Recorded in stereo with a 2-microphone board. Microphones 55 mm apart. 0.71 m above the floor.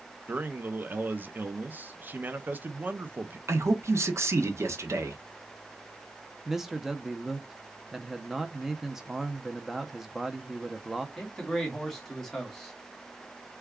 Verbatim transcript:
During little Ella's illness, she manifested wonderful beauty. I hope you succeeded yesterday. Mister Dudley looked, and had not Nathan's arm been about his body, he would have locked. Take the grey horse to his house.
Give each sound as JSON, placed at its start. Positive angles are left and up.
{"t": 0.3, "sound": "a man speaking", "side_deg": -35, "distance_m": 0.6}
{"t": 3.5, "sound": "a man speaking", "side_deg": -60, "distance_m": 1.0}
{"t": 6.5, "sound": "a man speaking", "side_deg": -5, "distance_m": 0.6}
{"t": 11.2, "sound": "a man speaking", "side_deg": 10, "distance_m": 1.9}